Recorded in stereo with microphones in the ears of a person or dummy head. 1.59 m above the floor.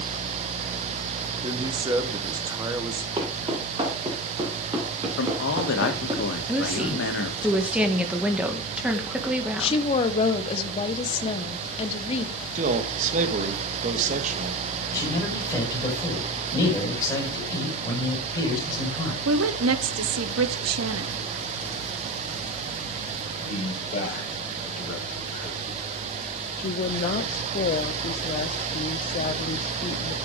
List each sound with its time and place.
1.4 s a man speaking: 20° right (ahead or behind), 1.3 m
3.2 s footsteps: 25° right (ahead or behind), 6.5 m; by 6.2 s 20° right (ahead or behind), 4 m
5.2 s a man speaking: 60° left (ahead or behind), 2.5 m
6.5 s a woman speaking: 5° right (ahead or behind), 2 m
9.6 s a woman speaking: 35° left (ahead or behind), 1.2 m
12.6 s a man speaking: 40° right (ahead or behind), 1.7 m
14.9 s a man speaking: 20° left (ahead or behind), 5.5 m
19.2 s a woman speaking: 80° right, 1.0 m
23.4 s a man speaking: 35° left (ahead or behind), 4.5 m
26.6 s a woman speaking: 45° left (ahead or behind), 0.6 m